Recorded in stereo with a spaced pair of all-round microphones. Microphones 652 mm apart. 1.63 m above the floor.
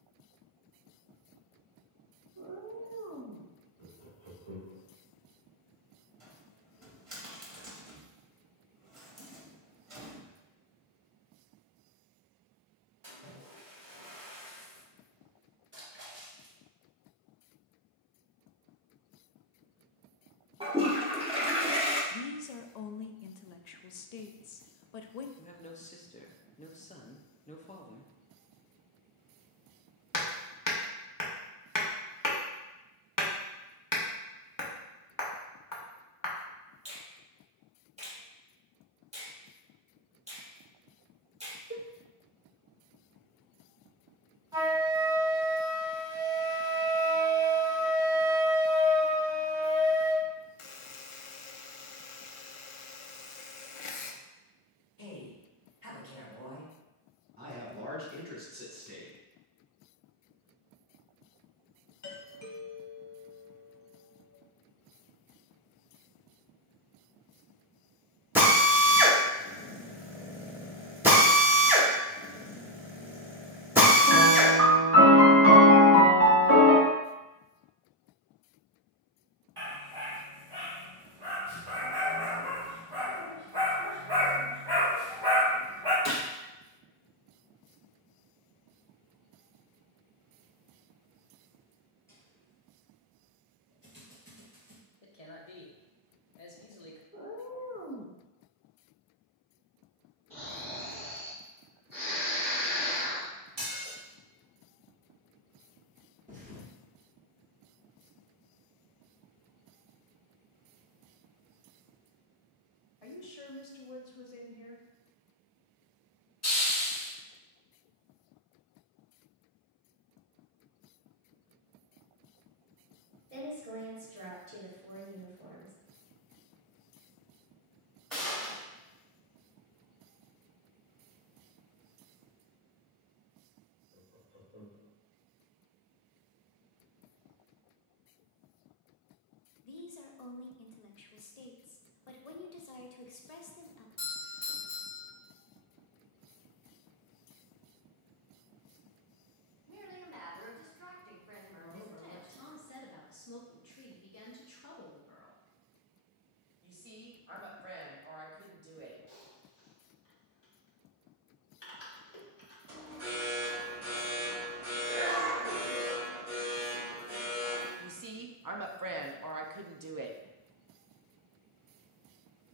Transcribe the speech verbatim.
Only intellectual states, but when you have no sister, no son, no father. Interests at stake. Mister Woods was in here. Then his glance dropped to the four uniforms. These are only intellectual states. But when you desire to express them up, merely a matter of distracting friend Merle, isn't it? What Tom said about the smoking tree began to trouble the girl. You see, I'm a friend, or I couldn't do it. You see, I'm a friend, or I couldn't do it.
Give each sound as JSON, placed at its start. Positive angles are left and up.
{"t": 2.4, "sound": "a cat meowing", "side_deg": -25, "distance_m": 1.2}
{"t": 3.8, "sound": "laughter", "side_deg": -50, "distance_m": 1.7}
{"t": 6.2, "sound": "a cupboard door", "side_deg": -50, "distance_m": 1.4}
{"t": 13.0, "sound": "a splash", "side_deg": -30, "distance_m": 2.5}
{"t": 15.7, "sound": "a splash", "side_deg": -15, "distance_m": 1.6}
{"t": 20.6, "sound": "a toilet flushing", "side_deg": -10, "distance_m": 0.8}
{"t": 22.1, "sound": "a woman speaking", "side_deg": 70, "distance_m": 0.6}
{"t": 25.4, "sound": "a man speaking", "side_deg": 10, "distance_m": 0.6}
{"t": 30.1, "sound": "hammering", "side_deg": 30, "distance_m": 0.8}
{"t": 36.9, "sound": "a finger snap", "side_deg": -10, "distance_m": 1.7}
{"t": 41.7, "sound": "a cowbell", "side_deg": -15, "distance_m": 0.6}
{"t": 44.5, "sound": "a flute", "side_deg": -5, "distance_m": 1.2}
{"t": 50.6, "sound": "a buzzer", "side_deg": 50, "distance_m": 0.5}
{"t": 55.0, "sound": "a man speaking", "side_deg": 30, "distance_m": 2.5}
{"t": 57.4, "sound": "a man speaking", "side_deg": -15, "distance_m": 1.7}
{"t": 62.0, "sound": "a doorbell", "side_deg": 25, "distance_m": 1.1}
{"t": 68.3, "sound": "a drill", "side_deg": -5, "distance_m": 1.1}
{"t": 74.1, "sound": "a piano", "side_deg": -20, "distance_m": 1.1}
{"t": 79.6, "sound": "a dog barking", "side_deg": -35, "distance_m": 1.5}
{"t": 86.0, "sound": "a gunshot", "side_deg": 25, "distance_m": 0.8}
{"t": 92.1, "sound": "footsteps", "side_deg": 5, "distance_m": 2.5}
{"t": 95.0, "sound": "a man speaking", "side_deg": 60, "distance_m": 1.1}
{"t": 97.1, "sound": "a cat meowing", "side_deg": -25, "distance_m": 0.9}
{"t": 100.3, "sound": "snoring", "side_deg": -45, "distance_m": 2.5}
{"t": 103.6, "sound": "dishes clattering", "side_deg": -55, "distance_m": 1.8}
{"t": 106.3, "sound": "a thud", "side_deg": -10, "distance_m": 1.3}
{"t": 113.0, "sound": "a woman speaking", "side_deg": 60, "distance_m": 1.0}
{"t": 116.4, "sound": "a hiss", "side_deg": 25, "distance_m": 0.9}
{"t": 123.3, "sound": "a woman speaking", "side_deg": -55, "distance_m": 1.7}
{"t": 128.1, "sound": "a gunshot", "side_deg": 0, "distance_m": 1.9}
{"t": 133.9, "sound": "laughter", "side_deg": 50, "distance_m": 2.0}
{"t": 139.6, "sound": "a woman speaking", "side_deg": 70, "distance_m": 0.8}
{"t": 144.0, "sound": "a doorbell", "side_deg": 45, "distance_m": 2.5}
{"t": 149.7, "sound": "a woman speaking", "side_deg": -65, "distance_m": 1.9}
{"t": 151.5, "sound": "a woman speaking", "side_deg": 25, "distance_m": 0.7}
{"t": 156.6, "sound": "a woman speaking", "side_deg": -15, "distance_m": 1.6}
{"t": 159.1, "sound": "typing on a keyboard", "side_deg": 65, "distance_m": 1.9}
{"t": 162.7, "sound": "an alarm", "side_deg": -70, "distance_m": 1.5}
{"t": 167.8, "sound": "a woman speaking", "side_deg": -35, "distance_m": 0.5}